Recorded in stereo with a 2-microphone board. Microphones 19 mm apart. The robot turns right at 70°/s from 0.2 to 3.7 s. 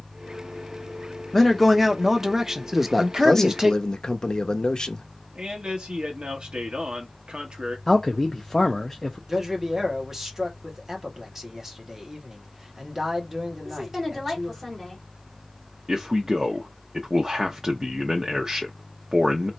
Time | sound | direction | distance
1.3 | a man speaking | 145° left | 0.8 m
2.7 | a man speaking | 15° right | 0.7 m
5.3 | a man speaking | 55° right (ahead or behind) | 1.0 m
7.9 | a man speaking | 10° left (ahead or behind) | 0.7 m
9.3 | a man speaking | 20° right (ahead or behind) | 1.3 m
13.7 | a woman speaking | centre (ahead or behind) | 1.8 m
15.9 | a man speaking | 30° right (ahead or behind) | 0.6 m